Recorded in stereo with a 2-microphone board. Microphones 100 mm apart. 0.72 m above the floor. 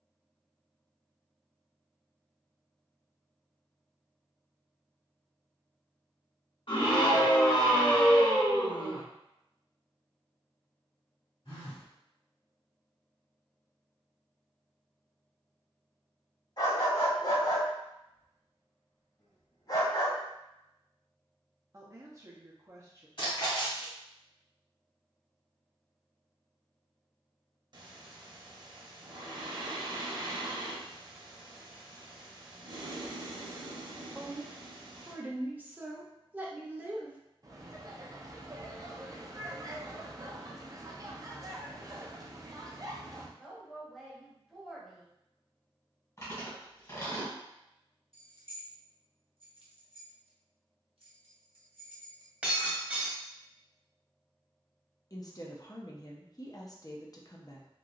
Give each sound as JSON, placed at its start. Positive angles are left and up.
{"t": 6.7, "sound": "a scream", "side_deg": 65, "distance_m": 1.8}
{"t": 11.4, "sound": "a phone buzzing", "side_deg": 60, "distance_m": 1.7}
{"t": 16.6, "sound": "a dog barking", "side_deg": 45, "distance_m": 1.9}
{"t": 21.7, "sound": "a woman speaking", "side_deg": -30, "distance_m": 0.7}
{"t": 23.2, "sound": "a splash", "side_deg": 50, "distance_m": 1.1}
{"t": 27.7, "sound": "breathing", "side_deg": -50, "distance_m": 0.6}
{"t": 34.1, "sound": "a woman speaking", "side_deg": -15, "distance_m": 0.6}
{"t": 37.4, "sound": "laughter", "side_deg": -35, "distance_m": 0.6}
{"t": 43.4, "sound": "a woman speaking", "side_deg": 0, "distance_m": 1.0}
{"t": 46.2, "sound": "chewing", "side_deg": 30, "distance_m": 1.5}
{"t": 48.1, "sound": "keys jangling", "side_deg": -65, "distance_m": 0.8}
{"t": 52.4, "sound": "breaking glass", "side_deg": -15, "distance_m": 1.1}
{"t": 55.1, "sound": "a woman speaking", "side_deg": 40, "distance_m": 0.6}